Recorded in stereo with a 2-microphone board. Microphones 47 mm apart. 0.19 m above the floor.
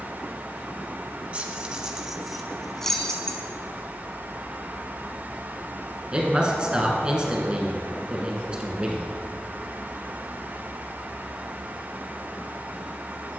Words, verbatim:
It must stop instantly. An interesting video.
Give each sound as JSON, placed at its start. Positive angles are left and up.
{"t": 1.3, "sound": "keys jangling", "side_deg": -30, "distance_m": 1.1}
{"t": 6.1, "sound": "a man speaking", "side_deg": -20, "distance_m": 1.8}